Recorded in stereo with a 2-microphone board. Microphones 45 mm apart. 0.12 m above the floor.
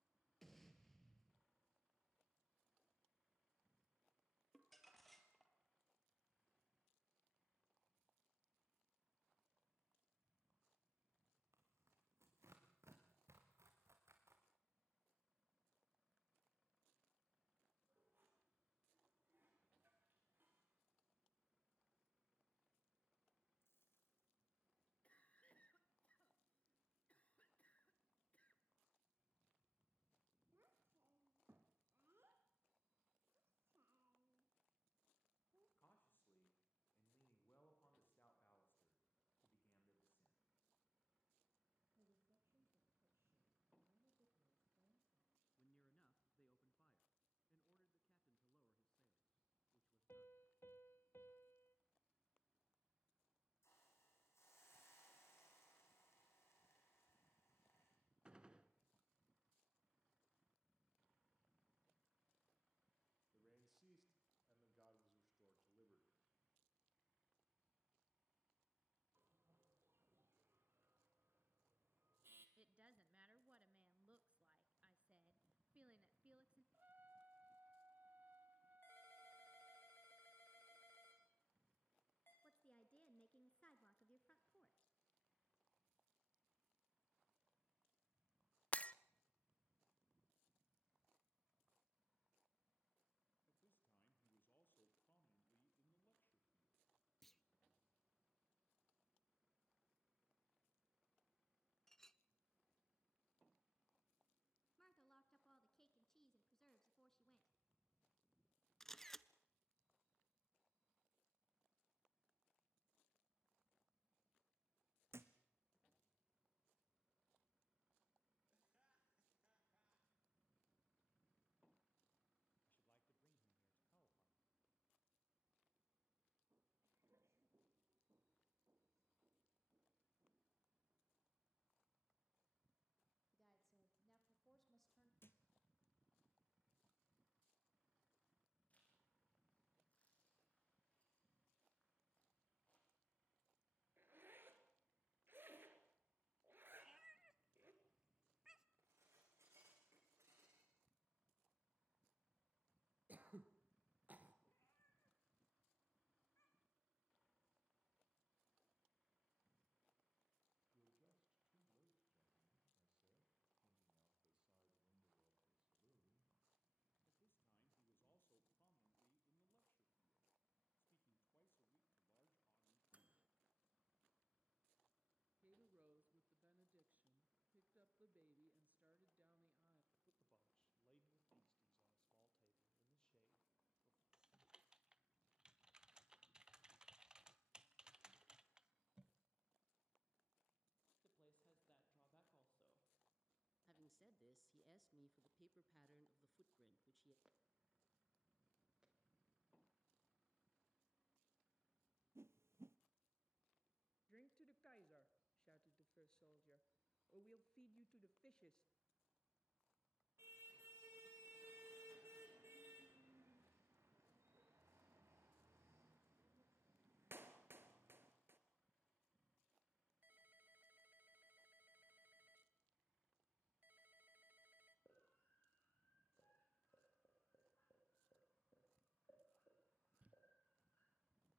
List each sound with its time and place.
0.4 s an explosion: 5° left (ahead or behind), 2.5 m
4.5 s crumpling: 5° left (ahead or behind), 3.5 m
11.5 s tearing paper: 80° right, 4 m
17.9 s dishes clattering: 45° right (ahead or behind), 9.5 m
23.6 s a dropped coin: 55° left (ahead or behind), 3.5 m
25.0 s a cough: 30° left (ahead or behind), 2 m
30.5 s a child speaking: 60° right (ahead or behind), 3.5 m
35.8 s a man speaking: 45° left (ahead or behind), 7 m
41.9 s a woman speaking: 60° right (ahead or behind), 3.5 m
45.6 s a man speaking: 20° left (ahead or behind), 1.3 m
50.1 s a piano: 60° left (ahead or behind), 1.1 m
53.6 s a hiss: 80° left, 7.5 m
58.2 s a gunshot: 20° right (ahead or behind), 1.4 m
63.3 s a man speaking: 5° right (ahead or behind), 5.5 m
69.2 s a bell: 55° right (ahead or behind), 2 m
72.6 s a woman speaking: 30° right (ahead or behind), 1.3 m
76.7 s a trumpet: 40° right (ahead or behind), 1.1 m
78.8 s a ringtone: 55° left (ahead or behind), 5.5 m
82.4 s a woman speaking: 30° left (ahead or behind), 1.4 m
88.7 s breaking glass: 35° left (ahead or behind), 0.5 m
93.5 s a man speaking: 45° left (ahead or behind), 3.5 m
97.2 s a clunk: 10° left (ahead or behind), 0.5 m
101.9 s a clink: 10° left (ahead or behind), 0.6 m
104.8 s a woman speaking: 10° left (ahead or behind), 1.8 m
108.8 s a camera shutter: 10° left (ahead or behind), 0.7 m
115.1 s a thud: 65° right (ahead or behind), 1.4 m
118.5 s laughter: 25° right (ahead or behind), 6.5 m
122.7 s a man speaking: 40° left (ahead or behind), 2.5 m
126.5 s footsteps: 75° right (ahead or behind), 1.4 m; by 131.2 s 90° right, 6 m
133.3 s a woman speaking: 5° left (ahead or behind), 5 m
135.2 s a thud: 60° left (ahead or behind), 1.3 m
138.7 s a zipper: 30° left (ahead or behind), 6.5 m
144.0 s a zipper: 50° right (ahead or behind), 2.5 m
146.7 s a cat meowing: 15° right (ahead or behind), 0.9 m
148.8 s dishes clattering: 85° right, 8 m
153.1 s throat clearing: 35° right (ahead or behind), 1.4 m
154.4 s a cat meowing: 85° left, 3.5 m
160.7 s a man speaking: 20° right (ahead or behind), 4 m
167.1 s a man speaking: 50° left (ahead or behind), 3.5 m
172.9 s a microwave: 30° right (ahead or behind), 1.2 m
175.4 s a woman speaking: 35° right (ahead or behind), 1.9 m
179.9 s a man speaking: 20° left (ahead or behind), 3 m
184.1 s typing on a keyboard: 15° right (ahead or behind), 1.0 m
191.0 s a woman speaking: 25° left (ahead or behind), 4.5 m
193.7 s a woman speaking: centre (ahead or behind), 1.4 m
197.2 s footsteps: 15° right (ahead or behind), 2.5 m; by 199.0 s 20° right (ahead or behind), 4 m
202.2 s a whoosh: 75° right (ahead or behind), 0.6 m
204.1 s a woman speaking: 20° left (ahead or behind), 1.6 m
210.2 s a car horn: 80° right, 5 m
217.1 s a clap: 55° right (ahead or behind), 2 m
220.0 s a ringtone: 45° right (ahead or behind), 1.4 m
224.8 s a scream: 80° left, 8 m
230.0 s crumpling: 35° right (ahead or behind), 0.8 m